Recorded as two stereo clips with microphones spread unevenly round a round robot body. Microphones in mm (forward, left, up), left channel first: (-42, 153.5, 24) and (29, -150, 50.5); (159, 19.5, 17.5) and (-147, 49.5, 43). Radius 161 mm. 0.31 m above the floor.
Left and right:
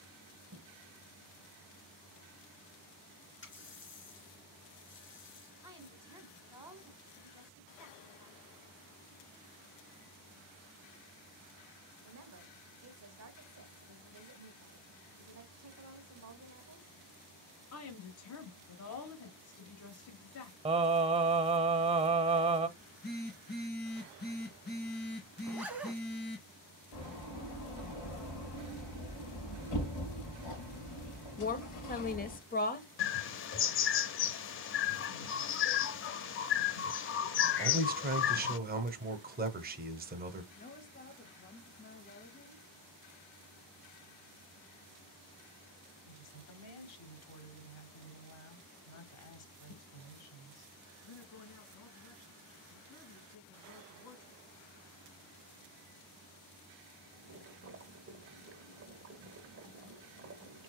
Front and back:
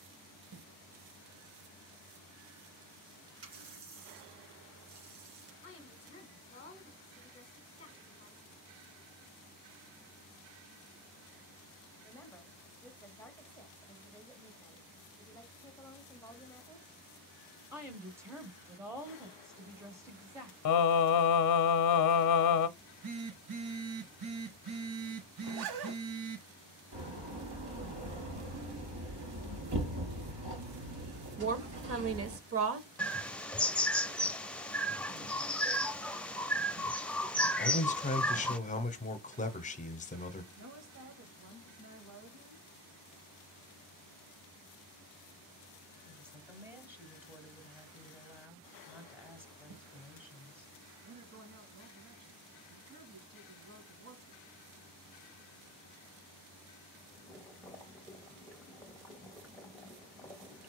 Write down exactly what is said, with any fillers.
I am determined with all of us to be dressed exactly. Uh... Warmth, cleanliness, broth. Always trying to show how much more clever she is than other. Knowest thou that one is not allowed here? It is like a man she reported would have to be allowed, not to ask for explanations. Men are going out in all directions. Kirby's taking the road to work.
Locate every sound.
0.5 s footsteps: 130° right, 1.2 m
3.4 s a running tap: 155° left, 2.5 m
5.6 s a woman speaking: 5° left, 1.3 m
12.0 s a woman speaking: 80° right, 1.6 m
17.7 s a woman speaking: 90° left, 1.3 m
20.6 s singing: straight ahead, 0.6 m
22.8 s a phone buzzing: 160° left, 3 m
25.4 s a zipper: 165° right, 0.9 m
26.9 s a door slam: 135° left, 4 m
31.4 s a woman speaking: 145° left, 1.1 m
33.0 s a bird: 75° left, 0.7 m
37.6 s a man speaking: 35° right, 0.9 m
40.6 s a woman speaking: 155° left, 1.7 m
46.0 s a woman speaking: 90° left, 2.0 m
49.7 s footsteps: 150° left, 1.0 m
51.0 s a man speaking: 130° left, 3.5 m
57.1 s boiling: 90° right, 1.5 m